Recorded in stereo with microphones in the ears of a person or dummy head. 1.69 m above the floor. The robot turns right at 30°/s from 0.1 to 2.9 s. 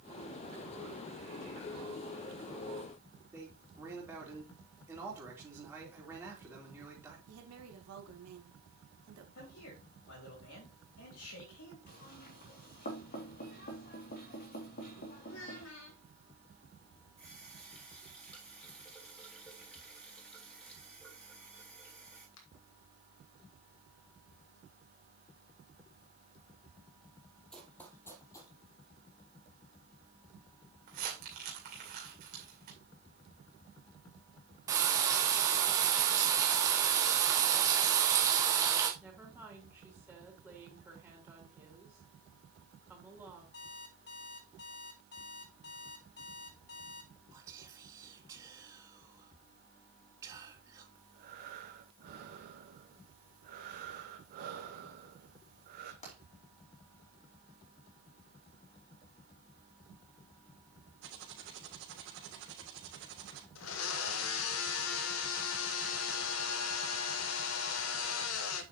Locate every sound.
3.3 s a man speaking: 10° right (ahead or behind), 3 m
7.3 s a woman speaking: 80° right, 1.7 m
9.3 s a man speaking: 80° left, 4 m
11.9 s knocking: 45° left (ahead or behind), 2.5 m
15.3 s a child speaking: 80° left, 3 m
17.2 s a running tap: 5° left (ahead or behind), 6 m
22.4 s a finger snap: 75° left (ahead or behind), 2 m
27.5 s running footsteps: 5° left (ahead or behind), 3 m; by 28.5 s 20° left (ahead or behind), 3.5 m
30.9 s crumpling: 40° right (ahead or behind), 2.5 m
34.7 s frying: 15° right (ahead or behind), 1.6 m
39.0 s a woman speaking: 5° right (ahead or behind), 3.5 m
43.5 s an alarm clock: 65° left (ahead or behind), 5.5 m
47.3 s whispering: 20° right (ahead or behind), 3 m
51.0 s breathing: 45° right (ahead or behind), 1.6 m
56.0 s tapping: 35° left (ahead or behind), 2.5 m
61.0 s typing on a keyboard: 60° right (ahead or behind), 3 m
63.5 s a blender: 75° left (ahead or behind), 1.1 m